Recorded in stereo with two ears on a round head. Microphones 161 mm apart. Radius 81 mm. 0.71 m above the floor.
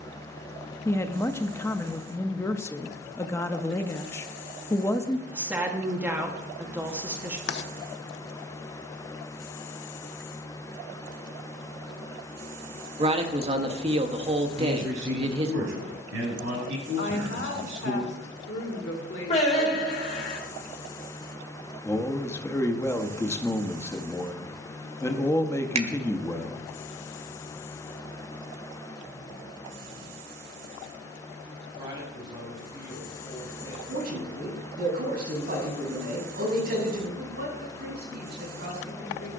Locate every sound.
0.8 s a woman speaking: 15° left (ahead or behind), 0.6 m
5.3 s a woman speaking: 10° right (ahead or behind), 1.3 m
7.5 s writing: 65° left (ahead or behind), 0.7 m
13.0 s a man speaking: 35° right (ahead or behind), 0.9 m
14.6 s a man speaking: 75° right (ahead or behind), 5.5 m
17.0 s a woman speaking: 65° left (ahead or behind), 2.5 m
19.3 s singing: 35° left (ahead or behind), 2.5 m
21.9 s a man speaking: 15° left (ahead or behind), 0.8 m
25.8 s a finger snap: 40° right (ahead or behind), 1.1 m
31.7 s a man speaking: 25° right (ahead or behind), 4 m
33.9 s a man speaking: 50° right (ahead or behind), 5 m
37.1 s a woman speaking: 60° right (ahead or behind), 5.5 m